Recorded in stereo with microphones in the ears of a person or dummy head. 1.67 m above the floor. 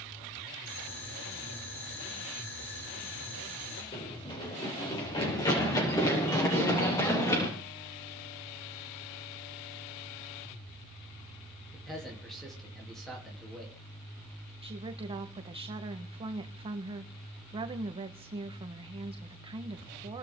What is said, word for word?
The peasant persisted and besought them to wait. She ripped it off with a shudder and flung it from her, rubbing the red smear from her hands with a kind of horror.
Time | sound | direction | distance
0.7 | boiling | 75° left (ahead or behind) | 9.5 m
3.9 | running footsteps | 30° left (ahead or behind) | 5.5 m
11.7 | a man speaking | 5° left (ahead or behind) | 3.5 m
14.6 | a woman speaking | 30° right (ahead or behind) | 1.6 m